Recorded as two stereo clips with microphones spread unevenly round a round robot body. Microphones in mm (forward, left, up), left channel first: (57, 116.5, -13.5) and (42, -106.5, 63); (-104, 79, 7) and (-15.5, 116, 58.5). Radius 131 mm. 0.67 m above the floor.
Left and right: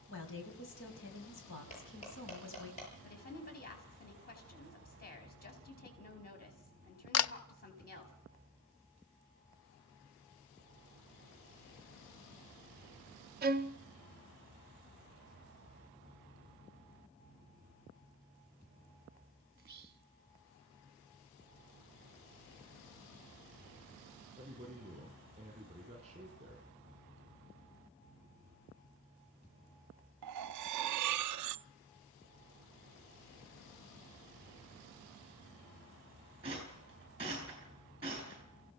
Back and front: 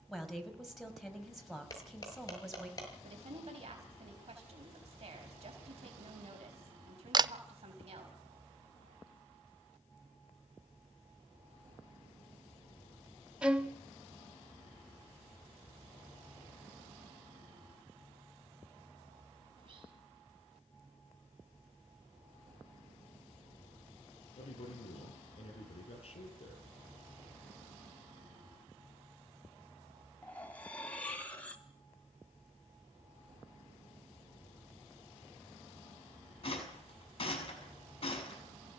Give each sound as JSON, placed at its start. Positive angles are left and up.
{"t": 0.1, "sound": "a woman speaking", "azimuth_deg": 115, "distance_m": 5.0}
{"t": 1.7, "sound": "cutlery clinking", "azimuth_deg": 150, "distance_m": 8.0}
{"t": 3.0, "sound": "a woman speaking", "azimuth_deg": 40, "distance_m": 4.5}
{"t": 7.1, "sound": "a camera shutter", "azimuth_deg": 65, "distance_m": 0.7}
{"t": 13.4, "sound": "a violin", "azimuth_deg": -130, "distance_m": 0.8}
{"t": 19.6, "sound": "whispering", "azimuth_deg": -40, "distance_m": 0.9}
{"t": 24.4, "sound": "a man speaking", "azimuth_deg": -165, "distance_m": 7.5}
{"t": 30.2, "sound": "cutlery clinking", "azimuth_deg": -90, "distance_m": 0.7}
{"t": 36.4, "sound": "a rattle", "azimuth_deg": -165, "distance_m": 6.0}